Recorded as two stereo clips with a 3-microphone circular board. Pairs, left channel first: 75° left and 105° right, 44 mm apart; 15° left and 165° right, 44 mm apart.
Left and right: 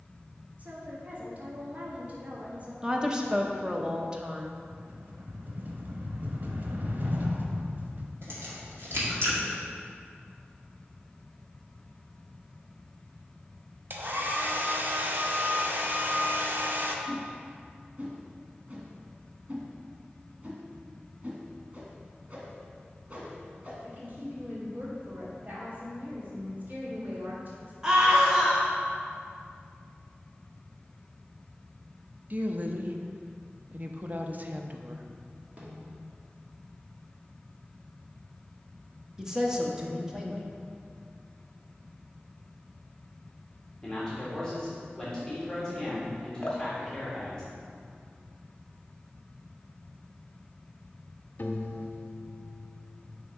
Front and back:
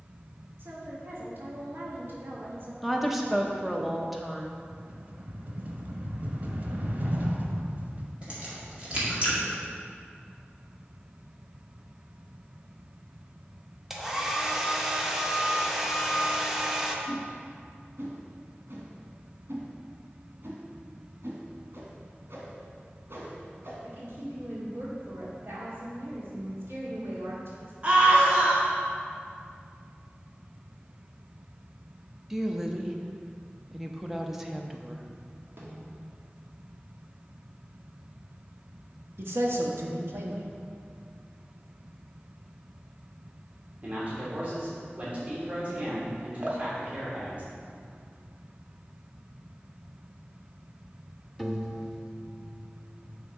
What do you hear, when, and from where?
0.6 s a woman speaking: 150° right, 1.5 m
2.8 s a woman speaking: 90° right, 0.6 m
4.7 s a rattle: 130° right, 0.9 m
8.2 s a crack: 110° right, 2 m
13.9 s a hair dryer: 90° right, 0.7 m
17.1 s a whoosh: 160° right, 1.6 m
23.8 s a woman speaking: 150° right, 2 m
27.8 s a scream: 160° right, 1.1 m
32.3 s a woman speaking: 90° right, 0.6 m
35.6 s a snare drum: 155° right, 1.6 m
39.2 s a man speaking: straight behind, 1.0 m
43.8 s a man speaking: 150° left, 1.6 m
46.4 s dripping: 140° left, 0.7 m
51.4 s a piano: 105° left, 0.6 m